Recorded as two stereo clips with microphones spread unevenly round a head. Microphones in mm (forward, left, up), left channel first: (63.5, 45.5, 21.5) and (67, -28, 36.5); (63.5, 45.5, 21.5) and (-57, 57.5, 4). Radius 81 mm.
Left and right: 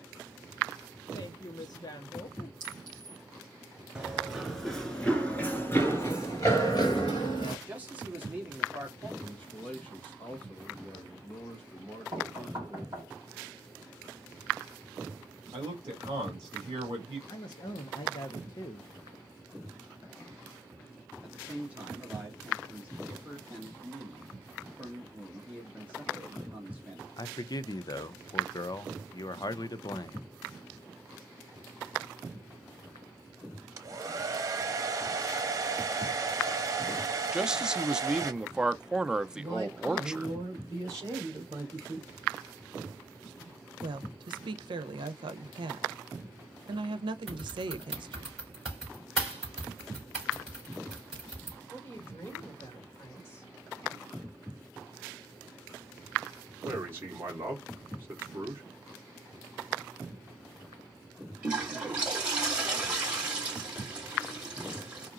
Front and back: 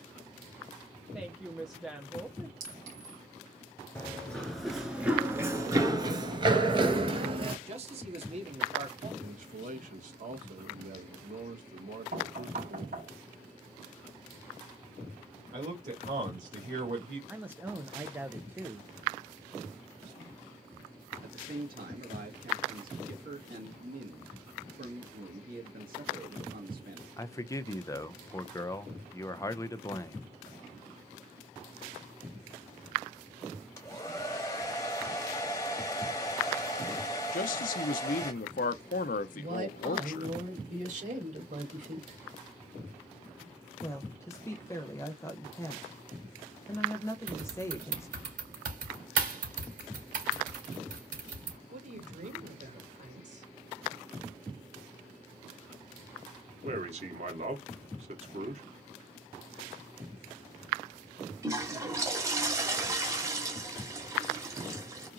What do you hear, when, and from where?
1.1 s a woman speaking: 90° left, 0.9 m
2.6 s a clink: 145° right, 2.5 m
4.0 s running footsteps: 45° right, 1.3 m; by 7.6 s 140° left, 1.8 m
7.7 s a man speaking: 165° right, 1.2 m
9.2 s a man speaking: 170° left, 1.7 m
12.1 s knocking: 150° right, 3 m
15.5 s a man speaking: 155° right, 2 m
17.3 s a man speaking: 100° left, 0.7 m
21.2 s a man speaking: 170° right, 1.4 m
27.2 s a man speaking: 60° left, 0.6 m
33.8 s a hair dryer: 70° right, 0.9 m
37.3 s a man speaking: 10° right, 0.5 m
39.3 s a woman speaking: 155° right, 2.5 m
43.8 s a woman speaking: 80° right, 0.7 m
47.3 s typing on a keyboard: straight behind, 3.5 m
51.7 s a woman speaking: 160° left, 2.5 m
56.6 s a man speaking: 160° right, 1.4 m
61.4 s a toilet flushing: 120° right, 1.0 m